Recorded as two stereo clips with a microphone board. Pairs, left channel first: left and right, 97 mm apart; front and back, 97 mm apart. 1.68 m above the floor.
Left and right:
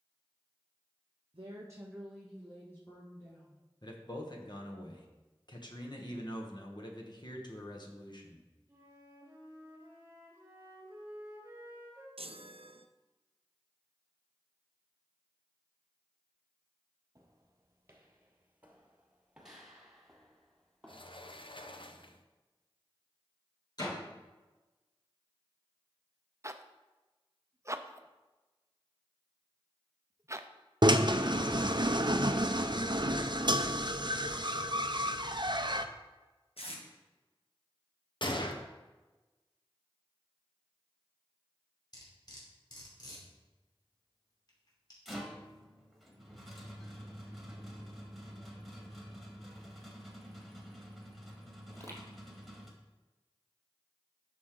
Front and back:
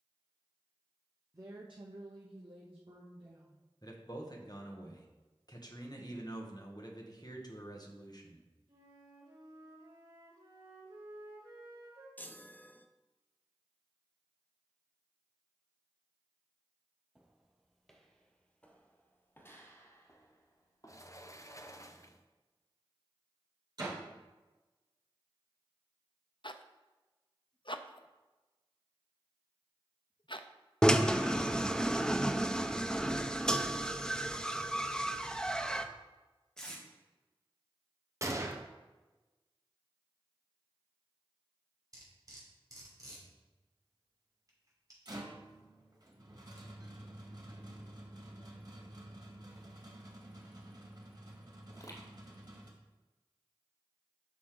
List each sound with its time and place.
1.3 s a woman speaking: 120° right, 0.9 m; by 3.6 s 145° left, 3 m
3.8 s a man speaking: 45° left, 1.6 m
8.7 s a flute: 155° right, 3 m
12.2 s a chime: 70° right, 0.5 m
17.1 s footsteps: 105° right, 1.9 m; by 21.7 s 20° left, 2.5 m
20.9 s a sliding door: 60° left, 0.7 m
23.8 s a door slam: 135° left, 4.5 m
26.4 s a zipper: 30° right, 0.5 m
30.8 s a drill: 80° right, 0.5 m
36.6 s tape being pulled: 85° left, 1.7 m
38.2 s a gunshot: 120° left, 0.9 m
41.9 s cutlery clinking: 130° left, 3 m
45.0 s a rattle: straight behind, 1.9 m
51.7 s footsteps: 40° left, 2.5 m